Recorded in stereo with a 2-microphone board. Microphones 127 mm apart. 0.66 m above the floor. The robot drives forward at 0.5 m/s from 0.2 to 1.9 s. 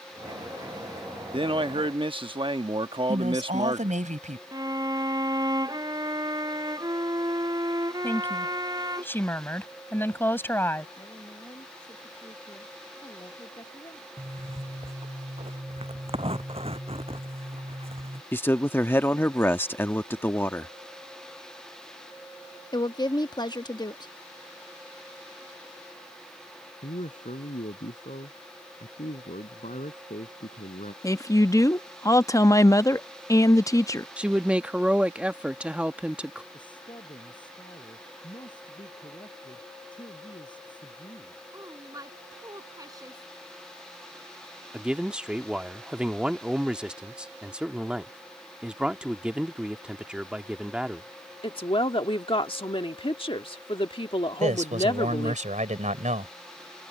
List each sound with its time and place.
1.3 s a man speaking: 40° right (ahead or behind)
3.1 s a woman speaking: 75° right (ahead or behind)
4.5 s a violin: 30° right (ahead or behind)
8.0 s a woman speaking: 15° left (ahead or behind)
11.0 s a woman speaking: 35° left (ahead or behind)
14.2 s a zipper: 50° right (ahead or behind)
18.3 s a man speaking: 15° left (ahead or behind)
22.7 s a woman speaking: 35° left (ahead or behind)
26.8 s a man speaking: 80° left
31.0 s a woman speaking: 25° left (ahead or behind)
34.2 s a woman speaking: 10° right (ahead or behind)
36.5 s a man speaking: 35° left (ahead or behind)
41.5 s a woman speaking: 30° right (ahead or behind)
44.7 s a man speaking: 5° right (ahead or behind)
51.4 s a woman speaking: 45° left (ahead or behind)
54.4 s a man speaking: 75° right (ahead or behind)